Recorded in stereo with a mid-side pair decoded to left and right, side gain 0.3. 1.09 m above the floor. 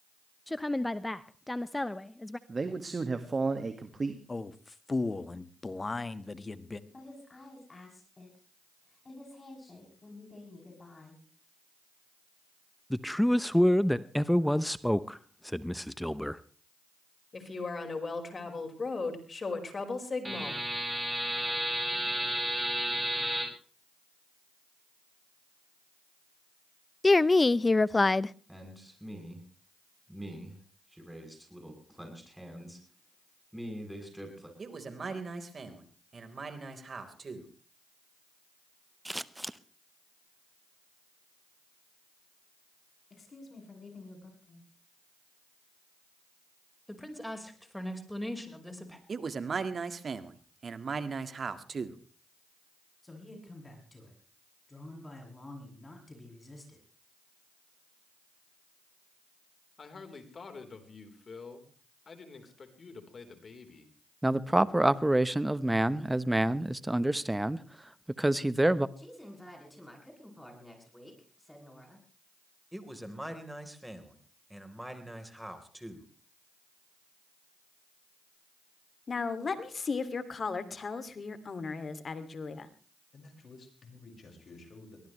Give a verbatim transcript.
She'll come in by the back, down the cellarway, as right. They would soon have fallen a complete, oh, fool and blind that he had been. But his eyes asked it, and his handshake when he bade me goodbye. The truest word that ever was spoke, said Missus Dilber. If you are on a well-traveled road, show a trouble signal. Dear me, he replied. And me, me, she raised little clenched hands. Me, they stripped like... It was a mighty nice family, and a mighty nice house, too. Excuse me for leaving your book there. The prince asked for an explanation of this. It was a mighty nice family, and a mighty nice house, too. So he had come back to it, drawn by a longing not to be resisted. I hardly thought it of you, Phil. I didn't expect you to play the baby. Now the proper operation of man as man is to understand, because he thereby... She's invited to my cooking party next week, said Nora. It was a mighty nice family, and a mighty nice house, too. Now let me see if your collar tells who your owner is, added Julia. The naturalist and every gesture showed that the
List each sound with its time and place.
0.5 s a woman speaking: 15° left, 0.9 m
2.5 s a man speaking: 40° right, 1.8 m
4.3 s a man speaking: 30° left, 1.6 m
6.9 s a woman speaking: 35° left, 8 m
12.9 s a man speaking: 5° left, 0.7 m
17.3 s a woman speaking: 45° left, 5 m
20.2 s a buzzer: 10° right, 8 m
27.0 s a woman speaking: 30° left, 0.8 m
28.5 s a man speaking: 5° right, 10 m
34.6 s a man speaking: 50° right, 4.5 m
39.0 s scissors: 10° right, 0.9 m
43.1 s a woman speaking: 50° left, 9 m
46.9 s a woman speaking: 5° left, 5 m
49.1 s a man speaking: 55° right, 1.9 m
53.0 s a man speaking: 30° left, 8 m
59.8 s a man speaking: 55° left, 4 m
64.2 s a man speaking: 15° right, 1.1 m
69.0 s a woman speaking: 5° left, 9.5 m
72.7 s a man speaking: 5° right, 4 m
79.1 s a woman speaking: 50° left, 2.5 m
83.1 s a man speaking: 60° left, 6 m